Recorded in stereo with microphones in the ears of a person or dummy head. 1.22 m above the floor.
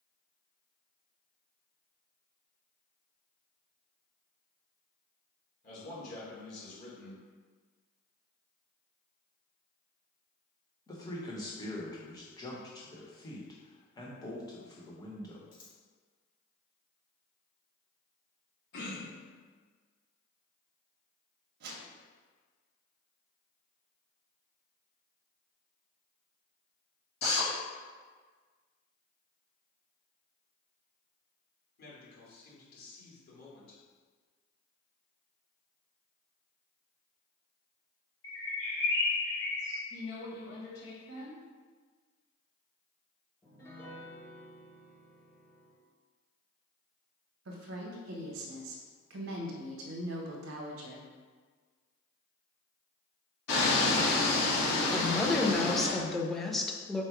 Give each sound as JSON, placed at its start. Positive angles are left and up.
{"t": 5.6, "sound": "a man speaking", "side_deg": 55, "distance_m": 1.4}
{"t": 10.9, "sound": "a man speaking", "side_deg": 20, "distance_m": 0.8}
{"t": 15.5, "sound": "scissors", "side_deg": 50, "distance_m": 1.1}
{"t": 18.7, "sound": "throat clearing", "side_deg": 60, "distance_m": 0.9}
{"t": 21.6, "sound": "a whoosh", "side_deg": -60, "distance_m": 0.7}
{"t": 27.2, "sound": "a drill", "side_deg": 75, "distance_m": 1.3}
{"t": 31.8, "sound": "a man speaking", "side_deg": 65, "distance_m": 1.8}
{"t": 38.2, "sound": "a bird", "side_deg": 80, "distance_m": 1.9}
{"t": 39.9, "sound": "a woman speaking", "side_deg": 75, "distance_m": 1.2}
{"t": 43.4, "sound": "a piano", "side_deg": 20, "distance_m": 0.8}
{"t": 47.5, "sound": "a woman speaking", "side_deg": -80, "distance_m": 0.8}
{"t": 53.5, "sound": "hammering", "side_deg": 75, "distance_m": 1.4}
{"t": 54.9, "sound": "a woman speaking", "side_deg": 10, "distance_m": 0.5}